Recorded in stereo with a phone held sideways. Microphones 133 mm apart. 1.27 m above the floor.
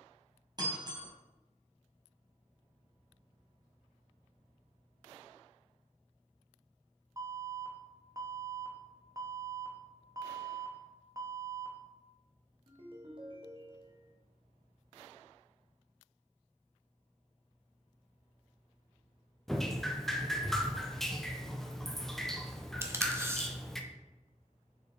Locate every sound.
0.6 s breaking glass: 30° right (ahead or behind), 2.5 m
7.2 s an alarm: 25° right (ahead or behind), 1.0 m
12.7 s a ringtone: 40° right (ahead or behind), 1.1 m
19.5 s dripping: 5° left (ahead or behind), 0.6 m
22.8 s tape being pulled: 20° right (ahead or behind), 0.7 m